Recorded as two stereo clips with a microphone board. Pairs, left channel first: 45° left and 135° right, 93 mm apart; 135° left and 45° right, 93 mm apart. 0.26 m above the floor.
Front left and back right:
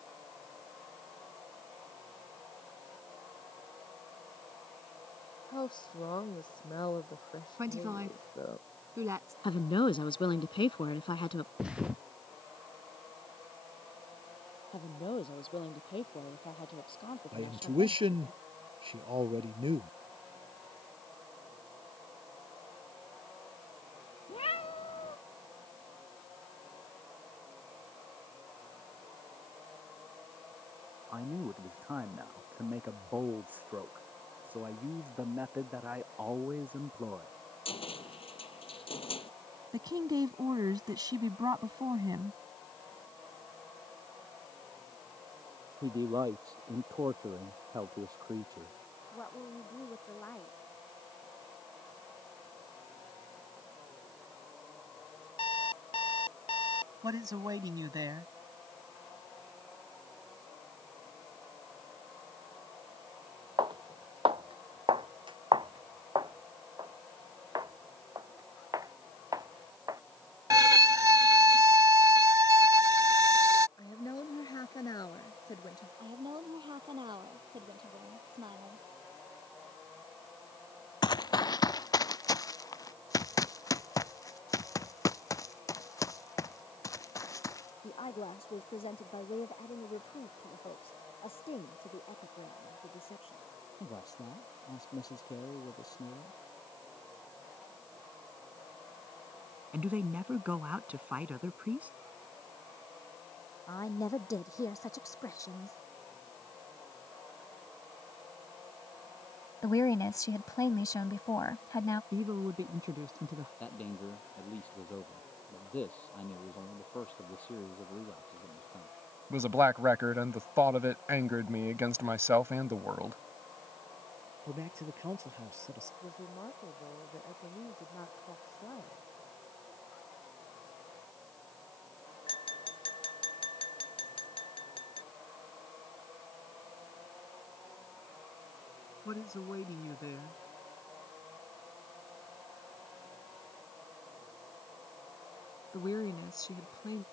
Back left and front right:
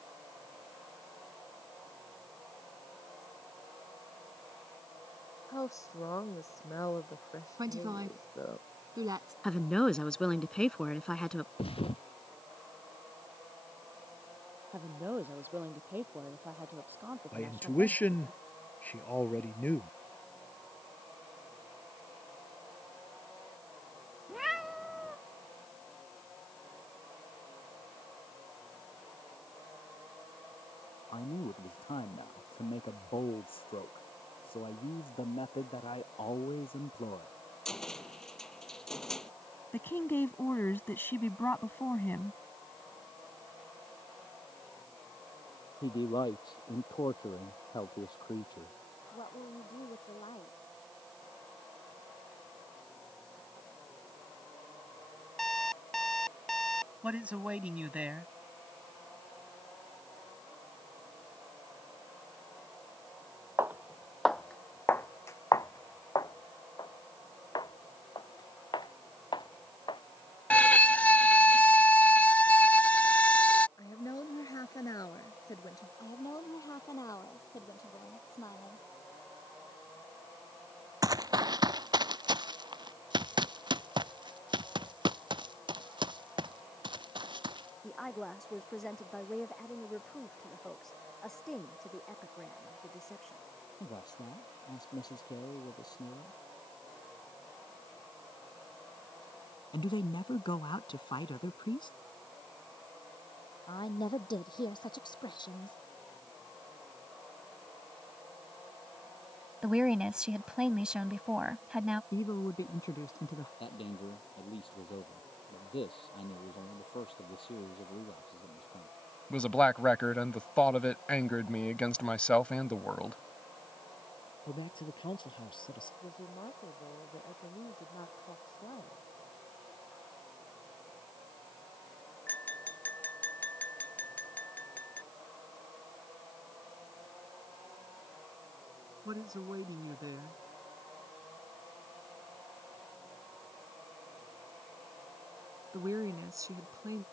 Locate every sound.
5.5 s a woman speaking: 80° left
7.6 s a woman speaking: 85° right
9.4 s a woman speaking: 55° left
11.6 s a thud: 145° left
14.7 s a woman speaking: 25° left
17.3 s a man speaking: 150° right
24.3 s a cat meowing: 40° left
31.1 s a man speaking: 155° left
37.6 s a cupboard door: 50° left
39.7 s a woman speaking: 165° right
45.8 s a man speaking: 175° left
49.1 s a woman speaking: 115° left
55.4 s an alarm clock: 50° left
57.0 s a man speaking: 115° right
63.6 s footsteps: 105° right; by 70.0 s 170° left
70.5 s a violin: 160° right
73.8 s a woman speaking: 90° left
76.0 s a woman speaking: 175° right
81.0 s running footsteps: 5° left; by 87.7 s 10° right
87.8 s a woman speaking: 50° left
93.8 s a man speaking: 90° left
99.7 s a man speaking: 150° left
103.7 s a woman speaking: 100° left
109.6 s a woman speaking: 30° left
112.1 s a man speaking: straight behind
113.6 s a man speaking: 120° left
119.3 s a man speaking: 160° right
124.4 s a man speaking: 165° left
126.0 s a woman speaking: 95° left
132.3 s tapping: 65° left
139.1 s a man speaking: 5° right
145.7 s a woman speaking: 5° left